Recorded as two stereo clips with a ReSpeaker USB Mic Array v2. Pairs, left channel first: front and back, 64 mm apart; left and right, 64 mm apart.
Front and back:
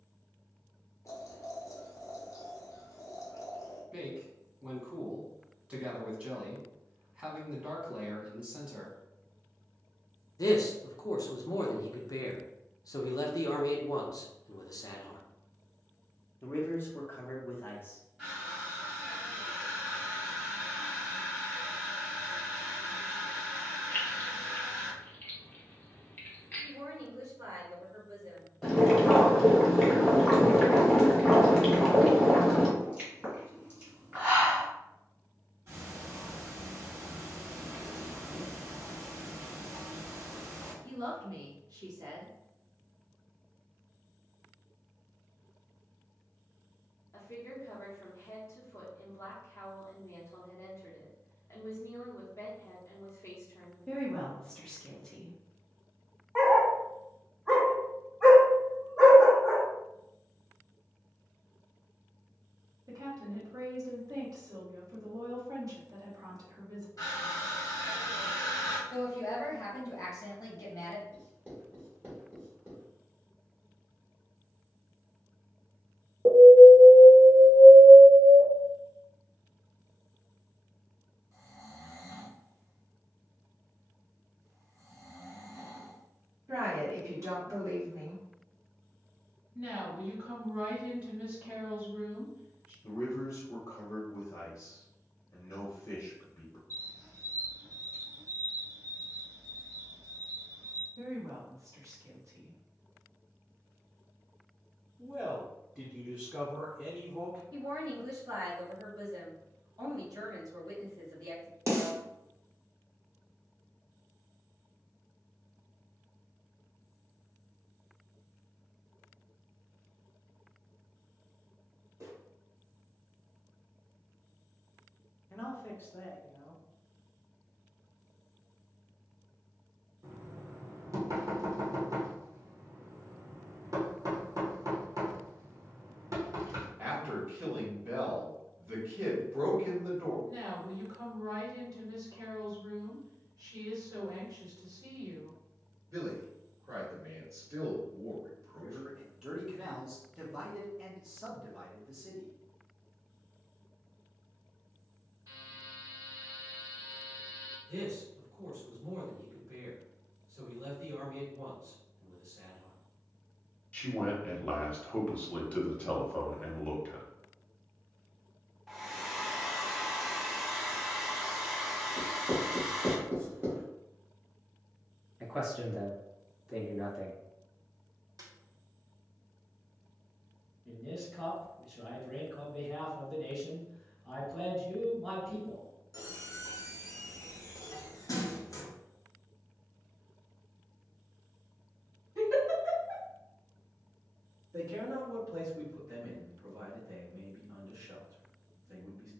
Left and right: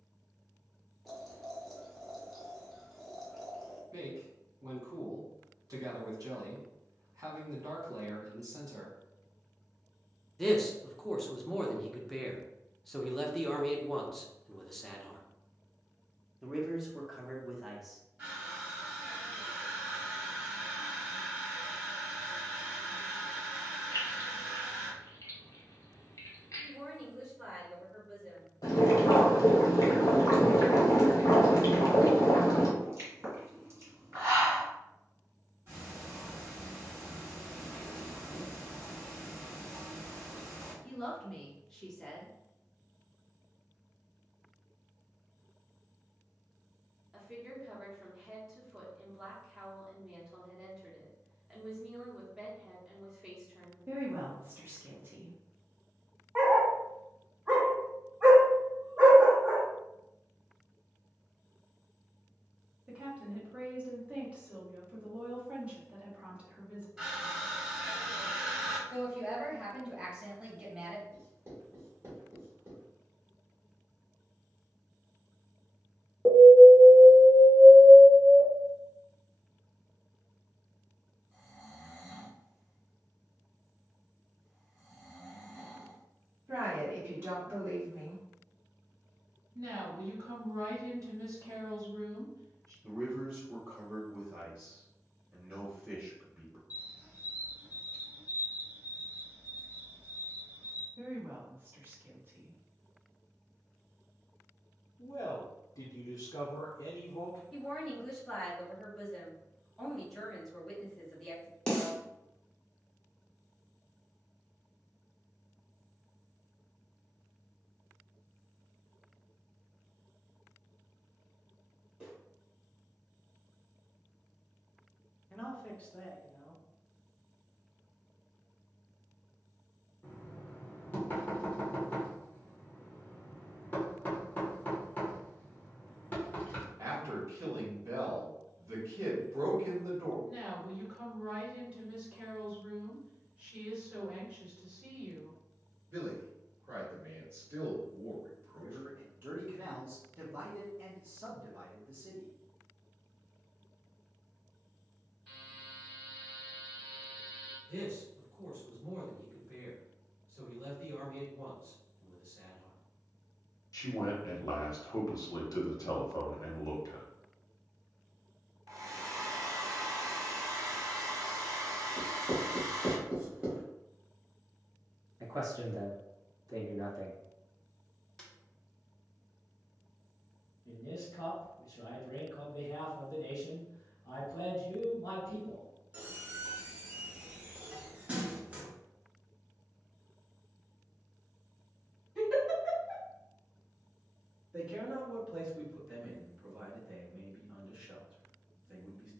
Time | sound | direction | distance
1.1 | boiling | straight ahead | 0.6 m
3.9 | a man speaking | 110° right | 1.3 m
10.4 | a man speaking | 5° left | 0.5 m
16.4 | a man speaking | 5° right | 0.6 m
18.2 | crushing | 130° right | 1.1 m
23.9 | keys jangling | 60° left | 0.6 m
26.6 | a woman speaking | 170° right | 1.4 m
28.6 | boiling | 90° left | 1.0 m
32.8 | a pop | 120° right | 1.8 m
35.7 | ticking | 140° right | 1.5 m
40.8 | a woman speaking | 170° left | 0.9 m
47.1 | a woman speaking | 10° right | 0.7 m
53.9 | a woman speaking | 70° right | 0.5 m
56.4 | a dog barking | 110° right | 0.7 m
62.9 | a woman speaking | 160° right | 1.0 m
67.0 | crushing | 15° right | 1.0 m
68.9 | a woman speaking | 15° right | 1.0 m
71.1 | writing | 125° right | 1.2 m
76.2 | an alarm | 165° left | 0.8 m
81.3 | snoring | 160° right | 1.7 m
86.5 | a woman speaking | 140° right | 1.2 m
89.5 | a woman speaking | 110° right | 1.2 m
92.8 | a man speaking | 25° right | 0.8 m
96.7 | a squeak | 155° right | 0.8 m
101.0 | a woman speaking | 145° right | 0.9 m
105.0 | a man speaking | 95° left | 0.7 m
107.5 | a woman speaking | 175° left | 1.2 m
111.7 | a snare drum | 165° left | 0.8 m
122.0 | footsteps | 160° right | 1.9 m
125.3 | a man speaking | 30° left | 0.7 m
130.0 | knocking | 150° left | 0.7 m
136.8 | a man speaking | 125° right | 1.4 m
140.2 | a woman speaking | 165° right | 1.3 m
145.9 | a man speaking | 140° right | 1.3 m
148.5 | a man speaking | 105° right | 0.6 m
155.3 | a buzzer | straight behind | 1.5 m
157.7 | a man speaking | 140° right | 1.3 m
163.7 | a man speaking | 70° left | 0.8 m
168.7 | a hair dryer | 95° right | 0.6 m
172.0 | writing | 145° right | 0.9 m
175.2 | a man speaking | 100° right | 1.0 m
178.2 | a snare drum | 170° left | 0.7 m
180.7 | a man speaking | 90° left | 1.1 m
185.9 | a squeak | 25° right | 0.5 m
192.2 | a giggle | 175° right | 1.7 m
194.5 | a man speaking | 165° right | 1.1 m